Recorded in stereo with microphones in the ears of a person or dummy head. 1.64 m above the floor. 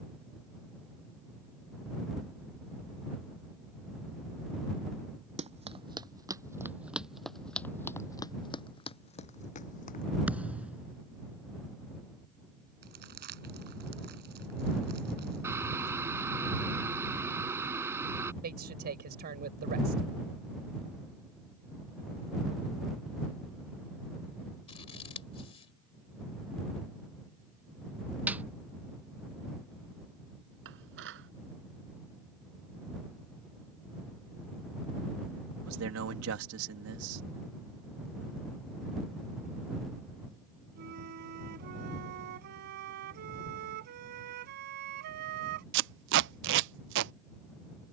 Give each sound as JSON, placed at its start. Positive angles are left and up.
{"t": 5.4, "sound": "running footsteps", "side_deg": -30}
{"t": 10.3, "sound": "a thud", "side_deg": -5}
{"t": 12.8, "sound": "crumpling", "side_deg": -55}
{"t": 15.4, "sound": "boiling", "side_deg": -15}
{"t": 18.4, "sound": "a man speaking", "side_deg": -50}
{"t": 24.7, "sound": "scissors", "side_deg": 40}
{"t": 28.3, "sound": "a snare drum", "side_deg": -10}
{"t": 30.6, "sound": "dishes clattering", "side_deg": -70}
{"t": 35.6, "sound": "a man speaking", "side_deg": -80}
{"t": 40.8, "sound": "a flute", "side_deg": -55}
{"t": 45.7, "sound": "tape being pulled", "side_deg": -70}